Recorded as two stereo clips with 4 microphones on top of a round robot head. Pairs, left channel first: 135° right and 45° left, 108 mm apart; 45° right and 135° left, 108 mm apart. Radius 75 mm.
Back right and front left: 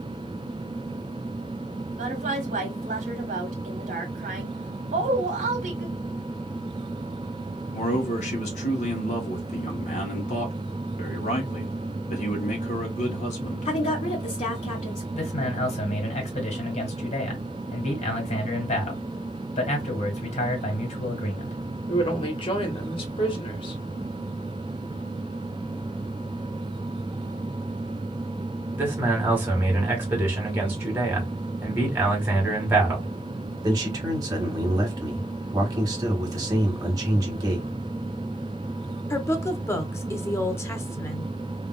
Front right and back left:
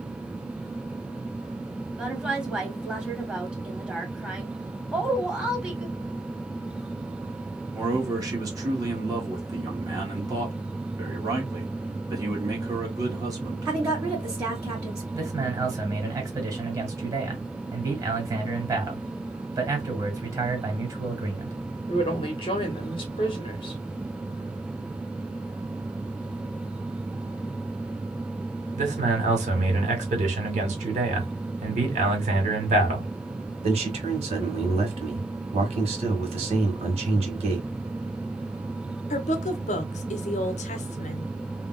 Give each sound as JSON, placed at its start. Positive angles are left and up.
{"t": 2.0, "sound": "a woman speaking", "azimuth_deg": 50, "distance_m": 1.5}
{"t": 7.7, "sound": "a man speaking", "azimuth_deg": -165, "distance_m": 1.3}
{"t": 13.7, "sound": "a woman speaking", "azimuth_deg": -160, "distance_m": 1.5}
{"t": 15.1, "sound": "a man speaking", "azimuth_deg": -160, "distance_m": 1.9}
{"t": 21.9, "sound": "a woman speaking", "azimuth_deg": -90, "distance_m": 1.4}
{"t": 28.8, "sound": "a man speaking", "azimuth_deg": 115, "distance_m": 1.9}
{"t": 33.6, "sound": "a man speaking", "azimuth_deg": 105, "distance_m": 1.9}
{"t": 39.1, "sound": "a woman speaking", "azimuth_deg": -70, "distance_m": 0.9}